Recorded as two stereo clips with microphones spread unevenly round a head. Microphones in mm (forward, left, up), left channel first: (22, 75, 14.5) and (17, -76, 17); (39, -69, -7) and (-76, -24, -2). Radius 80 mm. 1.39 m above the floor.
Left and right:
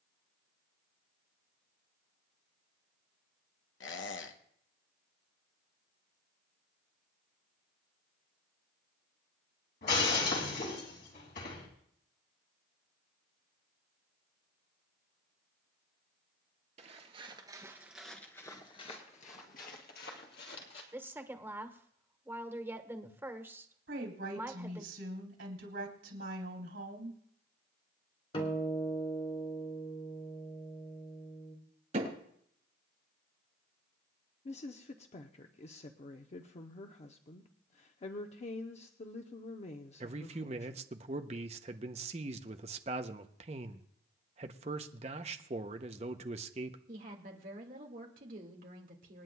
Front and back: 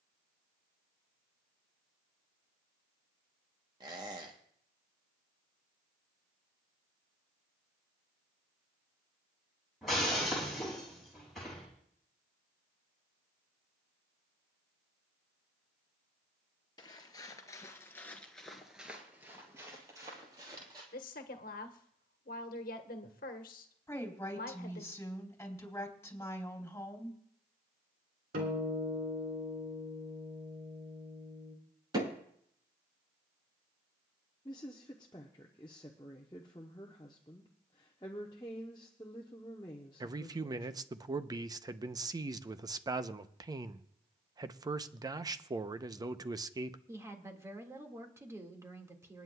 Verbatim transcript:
À. This second laugh, wilder yet than the first, Pray write might to have me been soon, and direct to my own home. Missus Fitzpatrick is separated from her husband, and retains the little remains of Every her few minutes fortune. the poor beast had been seized with a spasm of pain, had first dashed forward as though to escape. He had but very little work to do during the period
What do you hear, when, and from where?
3.8 s a squeak: 95° left, 1.0 m
9.8 s breaking glass: 70° left, 4 m
16.8 s footsteps: 70° right, 1.9 m; by 20.8 s 100° left, 3 m
20.9 s a woman speaking: 15° right, 1.3 m
23.9 s a woman speaking: 90° right, 3.5 m
28.3 s a guitar: 150° left, 3 m
31.9 s hammering: 145° right, 8 m
34.5 s a woman speaking: 45° left, 0.8 m
40.0 s a man speaking: 145° right, 0.7 m
46.9 s a woman speaking: 135° right, 2.0 m